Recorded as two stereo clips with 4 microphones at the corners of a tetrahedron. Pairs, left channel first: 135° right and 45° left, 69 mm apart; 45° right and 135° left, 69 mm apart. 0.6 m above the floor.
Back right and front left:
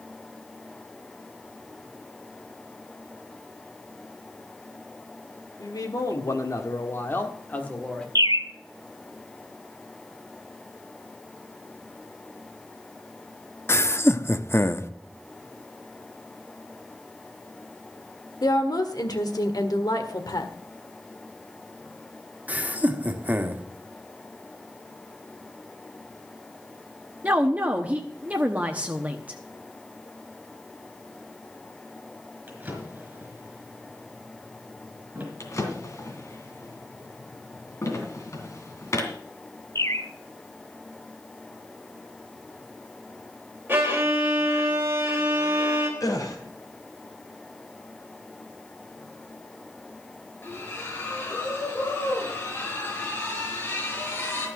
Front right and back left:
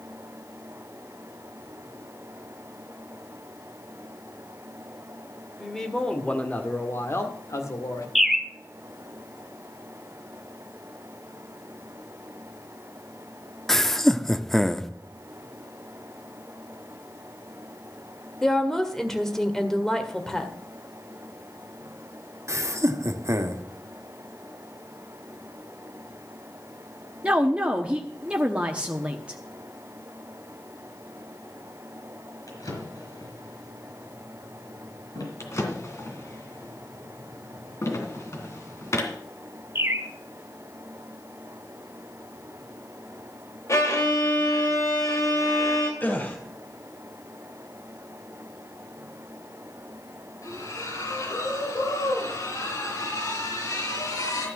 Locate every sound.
5.6 s a man speaking: 130° right, 2.0 m; by 8.1 s 60° right, 1.9 m
8.2 s a bird: 50° left, 0.8 m
13.7 s laughter: 125° right, 0.6 m
18.4 s a woman speaking: 125° right, 1.8 m
22.5 s laughter: 110° left, 1.4 m
27.2 s a woman speaking: 85° left, 1.0 m
32.5 s a drawer: 20° right, 4.5 m
35.4 s a drawer: 90° right, 2.5 m
39.8 s a bird: 170° right, 1.0 m
43.7 s a violin: 10° right, 3 m
46.0 s a gasp: 105° right, 2 m
50.4 s a splash: 75° right, 6.5 m